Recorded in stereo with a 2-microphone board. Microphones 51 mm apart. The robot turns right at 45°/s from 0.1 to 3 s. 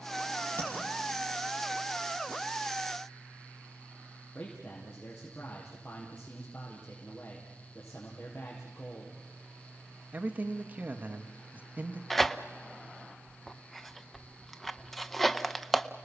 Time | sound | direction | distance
0.6 | tapping | 45° left (ahead or behind) | 5.5 m
4.3 | a man speaking | 30° left (ahead or behind) | 5 m
10.1 | a man speaking | 30° right (ahead or behind) | 1.4 m
12.1 | tearing paper | 5° left (ahead or behind) | 0.9 m